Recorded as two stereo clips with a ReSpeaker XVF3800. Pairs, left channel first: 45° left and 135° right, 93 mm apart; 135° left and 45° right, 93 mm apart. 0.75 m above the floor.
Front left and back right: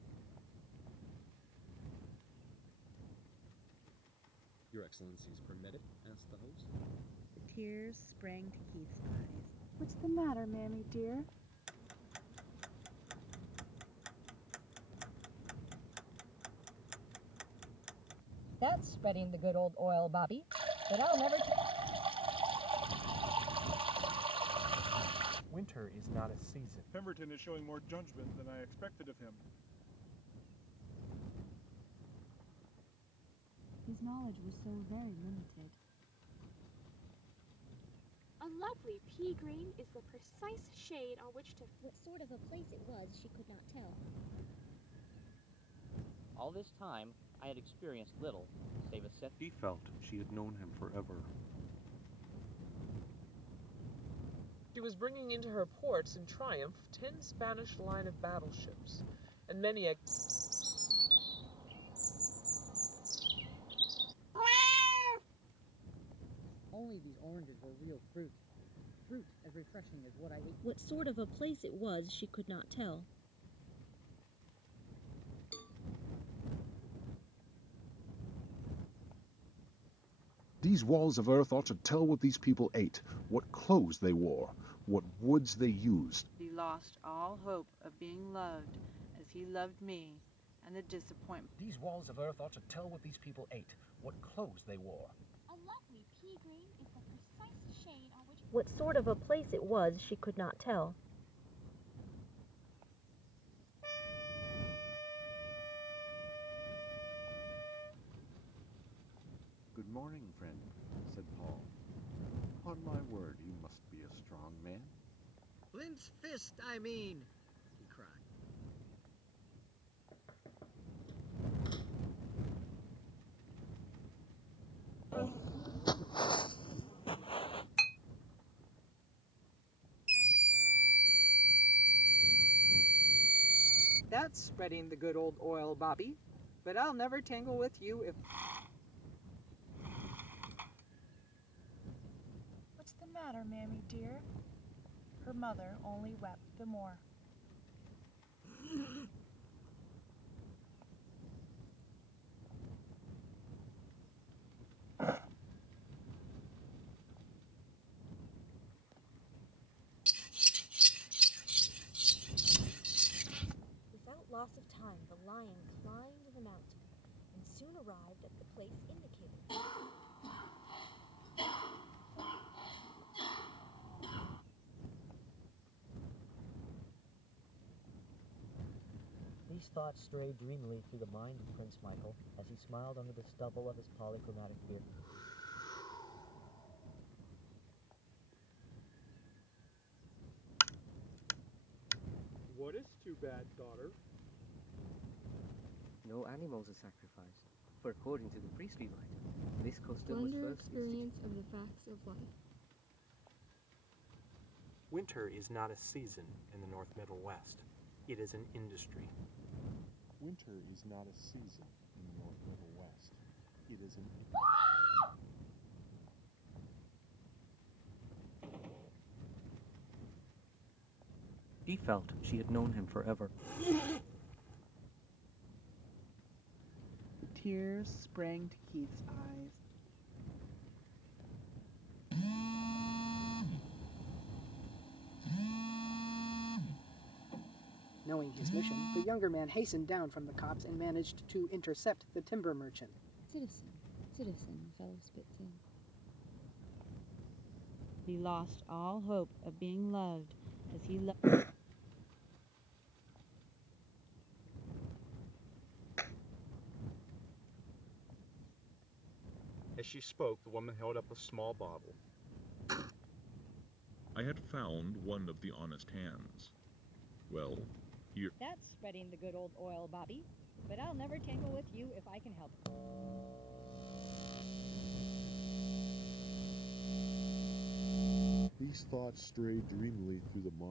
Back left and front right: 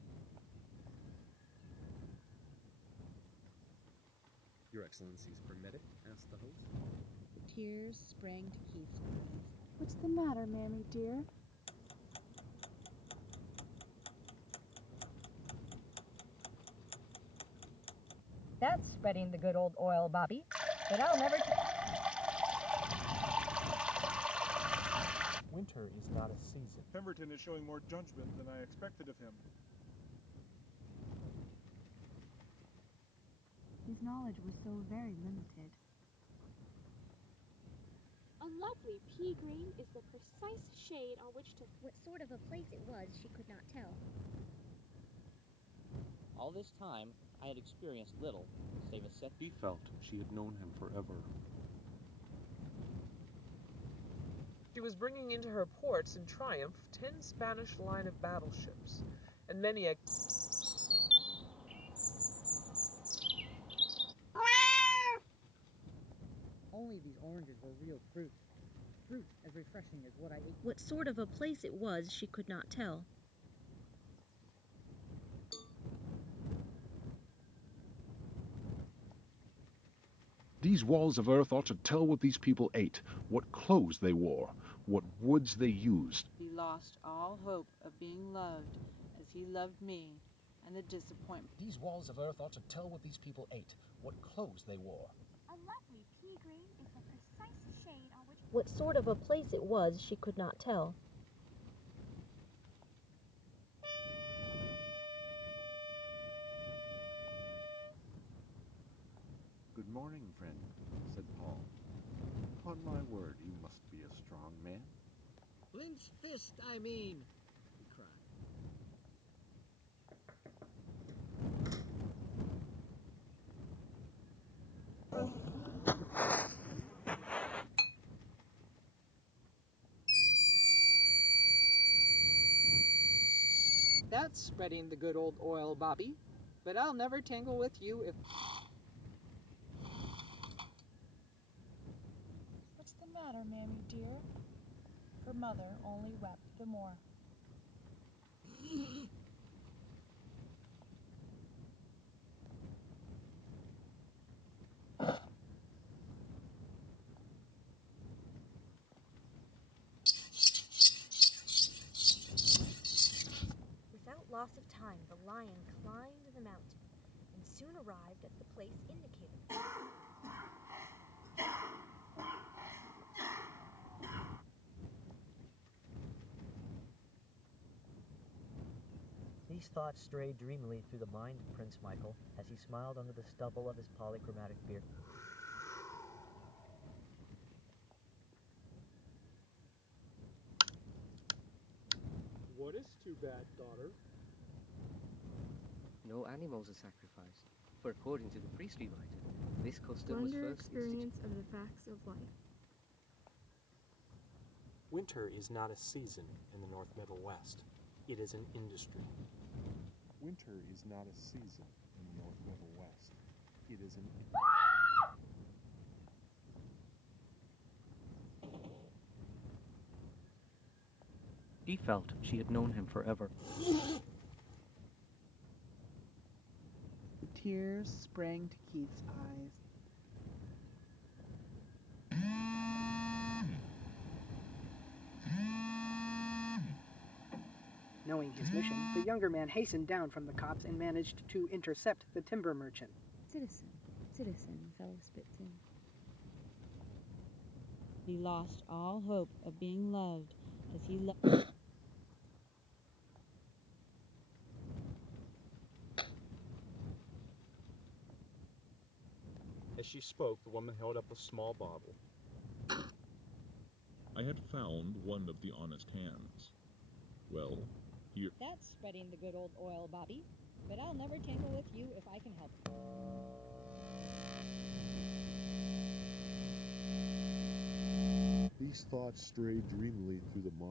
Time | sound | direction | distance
4.7 | a man speaking | 10° left | ?
7.4 | a woman speaking | 70° right | ?
9.8 | a woman speaking | 105° left | ?
11.7 | ticking | 145° left | ?
18.6 | a woman speaking | 150° right | ?
20.5 | a running tap | 125° right | ?
25.5 | a man speaking | 145° left | ?
26.9 | a man speaking | 100° left | ?
33.9 | a woman speaking | 150° right | ?
38.4 | a woman speaking | 45° right | ?
41.8 | a woman speaking | 60° left | ?
46.4 | a man speaking | 60° right | ?
49.4 | a man speaking | 20° right | ?
54.8 | a woman speaking | 175° right | ?
60.1 | a bird | 120° right | ?
64.3 | a cat meowing | 145° right | ?
66.7 | a man speaking | 85° left | ?
70.6 | a woman speaking | 45° left | ?
75.5 | a cowbell | 120° left | ?
80.6 | a man speaking | 25° left | ?
86.4 | a woman speaking | 150° left | ?
91.6 | a man speaking | 115° left | ?
95.5 | a woman speaking | 105° right | ?
98.5 | a woman speaking | 115° left | ?
103.8 | a trumpet | 10° right | ?
109.8 | a man speaking | straight ahead | ?
115.7 | a man speaking | 140° left | ?
120.1 | knocking | 10° left | ?
125.1 | footsteps | 105° left | ?
127.8 | a clink | 45° right | ?
130.1 | a scream | 155° left | ?
134.1 | a woman speaking | 15° right | ?
138.2 | a rattle | 65° right | ?
142.8 | a woman speaking | 35° right | ?
148.4 | a zipper | 25° right | ?
155.0 | a thud | 165° left | ?
160.1 | scissors | 150° left | ?
163.9 | a woman speaking | 40° left | ?
169.5 | a cough | 20° left | ?
179.5 | a man speaking | 45° left | ?
184.9 | a whoosh | 80° left | ?
190.6 | a crack | 20° right | ?
192.5 | a woman speaking | 20° right | ?
196.0 | a man speaking | 35° left | ?
200.1 | a woman speaking | 110° right | ?
204.9 | a man speaking | 160° left | ?
210.2 | a man speaking | 100° right | ?
214.3 | a scream | 155° right | ?
218.4 | a gunshot | 60° right | ?
221.7 | a man speaking | 170° right | ?
223.4 | a zipper | 115° left | ?
227.2 | a woman speaking | 85° right | ?
232.1 | a phone buzzing | 60° left | ?
238.1 | a man speaking | 65° left | ?
243.3 | a woman speaking | 70° left | ?
248.1 | a woman speaking | 145° left | ?
251.2 | a thud | 20° right | ?
256.0 | a clap | 105° left | ?
259.8 | a man speaking | 125° left | ?
262.7 | a door slam | 85° right | ?
264.1 | a man speaking | 40° right | ?
268.4 | a woman speaking | 30° right | ?
272.6 | a microwave | 30° left | ?
278.6 | a man speaking | straight ahead | ?